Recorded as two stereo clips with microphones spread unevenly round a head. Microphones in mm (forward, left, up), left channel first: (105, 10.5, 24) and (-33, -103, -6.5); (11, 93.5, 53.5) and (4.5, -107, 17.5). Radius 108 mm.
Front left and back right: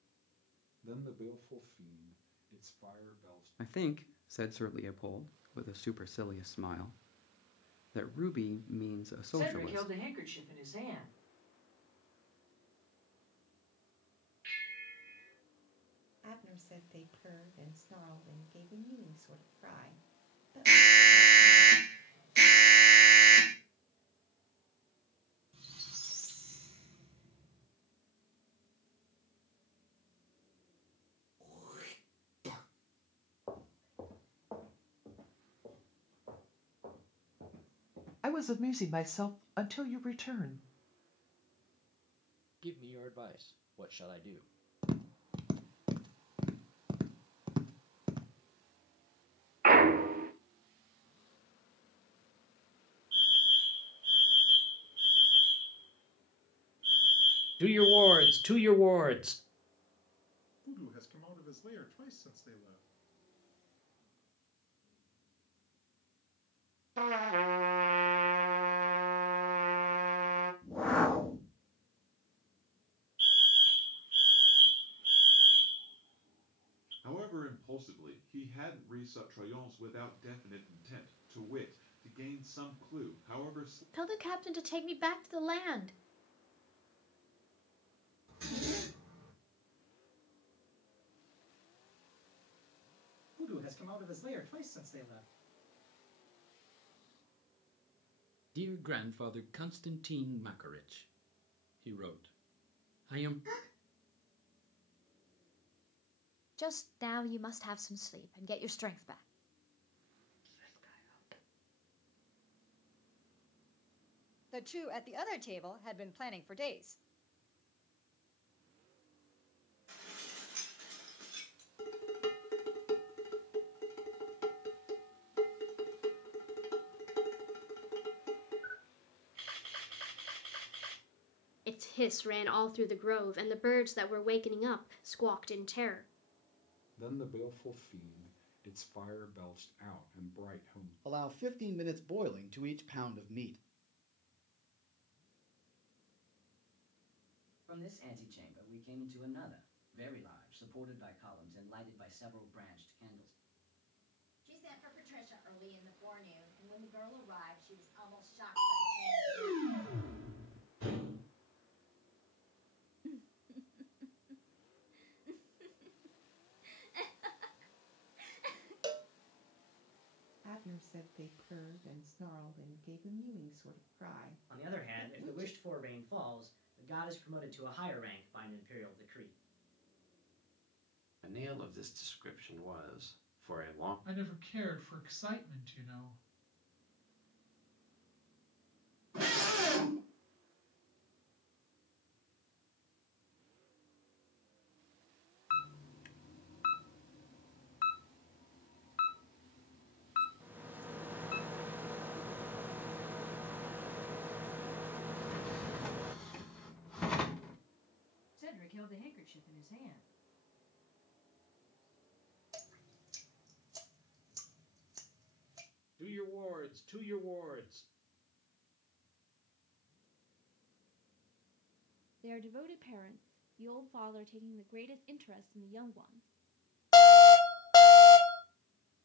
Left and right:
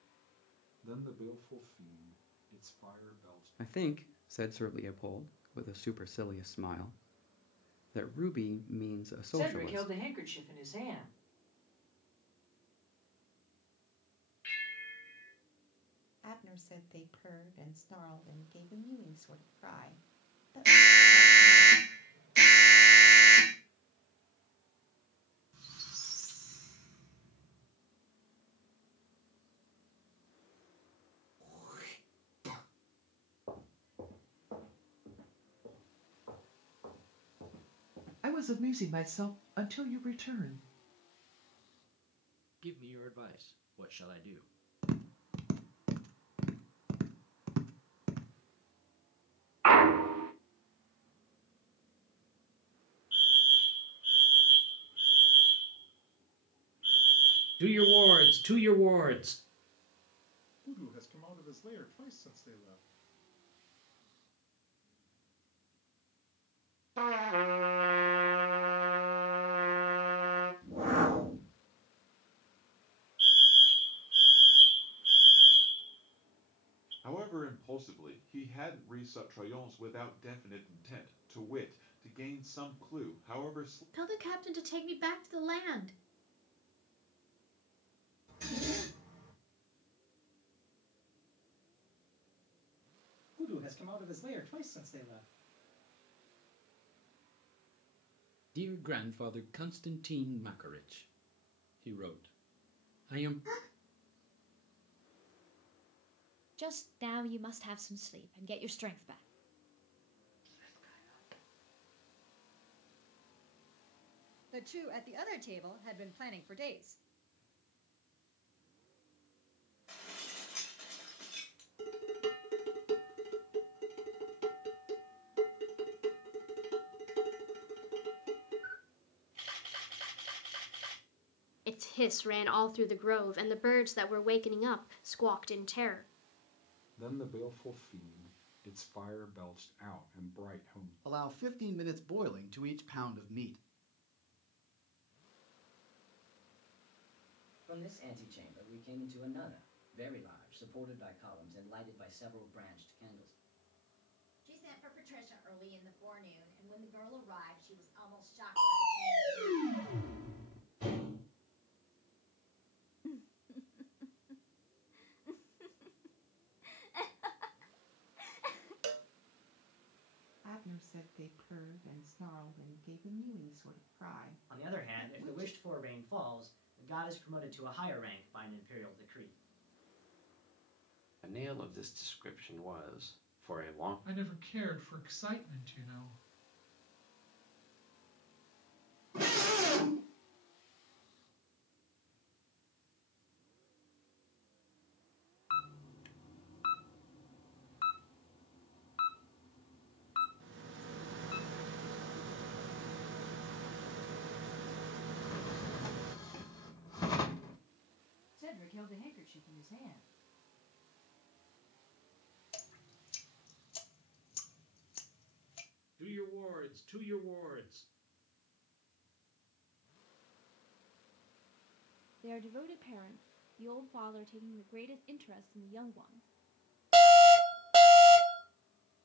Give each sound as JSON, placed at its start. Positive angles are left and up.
{"t": 0.8, "sound": "a man speaking", "azimuth_deg": -110, "distance_m": 1.1}
{"t": 3.6, "sound": "a man speaking", "azimuth_deg": 50, "distance_m": 0.6}
{"t": 9.3, "sound": "a woman speaking", "azimuth_deg": -170, "distance_m": 5.0}
{"t": 14.4, "sound": "a bell", "azimuth_deg": 165, "distance_m": 1.8}
{"t": 16.2, "sound": "a woman speaking", "azimuth_deg": 155, "distance_m": 1.3}
{"t": 20.6, "sound": "an alarm", "azimuth_deg": -125, "distance_m": 1.6}
{"t": 25.5, "sound": "a squeak", "azimuth_deg": -80, "distance_m": 1.2}
{"t": 31.4, "sound": "throat clearing", "azimuth_deg": -85, "distance_m": 3.0}
{"t": 33.5, "sound": "footsteps", "azimuth_deg": -35, "distance_m": 3.0}
{"t": 38.2, "sound": "a woman speaking", "azimuth_deg": -45, "distance_m": 0.9}
{"t": 42.6, "sound": "a man speaking", "azimuth_deg": -70, "distance_m": 1.2}
{"t": 44.8, "sound": "tapping", "azimuth_deg": -70, "distance_m": 0.7}
{"t": 49.6, "sound": "a clunk", "azimuth_deg": -95, "distance_m": 0.8}
{"t": 53.1, "sound": "a fire alarm", "azimuth_deg": -170, "distance_m": 2.5}
{"t": 57.6, "sound": "a man speaking", "azimuth_deg": -50, "distance_m": 1.7}
{"t": 60.6, "sound": "a man speaking", "azimuth_deg": 20, "distance_m": 2.0}
{"t": 67.0, "sound": "a trumpet", "azimuth_deg": -140, "distance_m": 0.9}
{"t": 70.6, "sound": "a whoosh", "azimuth_deg": -35, "distance_m": 1.6}
{"t": 73.2, "sound": "a fire alarm", "azimuth_deg": -105, "distance_m": 3.0}
{"t": 77.0, "sound": "a man speaking", "azimuth_deg": 175, "distance_m": 1.4}
{"t": 83.9, "sound": "a woman speaking", "azimuth_deg": -55, "distance_m": 1.4}
{"t": 88.3, "sound": "a zipper", "azimuth_deg": -150, "distance_m": 4.0}
{"t": 93.4, "sound": "a man speaking", "azimuth_deg": -145, "distance_m": 5.0}
{"t": 98.5, "sound": "a man speaking", "azimuth_deg": -140, "distance_m": 0.9}
{"t": 103.5, "sound": "a gasp", "azimuth_deg": -175, "distance_m": 1.5}
{"t": 106.6, "sound": "a woman speaking", "azimuth_deg": -30, "distance_m": 0.8}
{"t": 110.5, "sound": "whispering", "azimuth_deg": -130, "distance_m": 1.5}
{"t": 114.5, "sound": "a woman speaking", "azimuth_deg": -45, "distance_m": 0.8}
{"t": 119.9, "sound": "dishes clattering", "azimuth_deg": 175, "distance_m": 2.5}
{"t": 121.8, "sound": "dishes clattering", "azimuth_deg": -30, "distance_m": 2.5}
{"t": 128.6, "sound": "a camera shutter", "azimuth_deg": -150, "distance_m": 6.0}
{"t": 131.7, "sound": "a woman speaking", "azimuth_deg": 70, "distance_m": 0.6}
{"t": 137.0, "sound": "a man speaking", "azimuth_deg": 5, "distance_m": 1.6}
{"t": 141.1, "sound": "a man speaking", "azimuth_deg": -90, "distance_m": 1.0}
{"t": 147.7, "sound": "a man speaking", "azimuth_deg": -145, "distance_m": 4.5}
{"t": 154.4, "sound": "a woman speaking", "azimuth_deg": -140, "distance_m": 4.5}
{"t": 158.6, "sound": "crushing", "azimuth_deg": -150, "distance_m": 6.0}
{"t": 163.1, "sound": "a giggle", "azimuth_deg": 165, "distance_m": 0.5}
{"t": 168.8, "sound": "a cowbell", "azimuth_deg": -70, "distance_m": 0.6}
{"t": 170.4, "sound": "a woman speaking", "azimuth_deg": -105, "distance_m": 1.2}
{"t": 174.5, "sound": "a man speaking", "azimuth_deg": -115, "distance_m": 2.5}
{"t": 181.2, "sound": "a man speaking", "azimuth_deg": 180, "distance_m": 1.7}
{"t": 184.1, "sound": "a woman speaking", "azimuth_deg": -130, "distance_m": 4.0}
{"t": 189.1, "sound": "a scream", "azimuth_deg": -150, "distance_m": 5.5}
{"t": 195.5, "sound": "a camera shutter", "azimuth_deg": 40, "distance_m": 0.6}
{"t": 200.4, "sound": "a rattle", "azimuth_deg": -60, "distance_m": 0.7}
{"t": 205.2, "sound": "a drawer", "azimuth_deg": 100, "distance_m": 1.0}
{"t": 208.4, "sound": "a woman speaking", "azimuth_deg": 25, "distance_m": 1.6}
{"t": 212.5, "sound": "dripping", "azimuth_deg": 140, "distance_m": 0.6}
{"t": 216.0, "sound": "a man speaking", "azimuth_deg": -75, "distance_m": 3.0}
{"t": 222.2, "sound": "a woman speaking", "azimuth_deg": -135, "distance_m": 0.6}
{"t": 226.9, "sound": "an alarm", "azimuth_deg": -25, "distance_m": 1.2}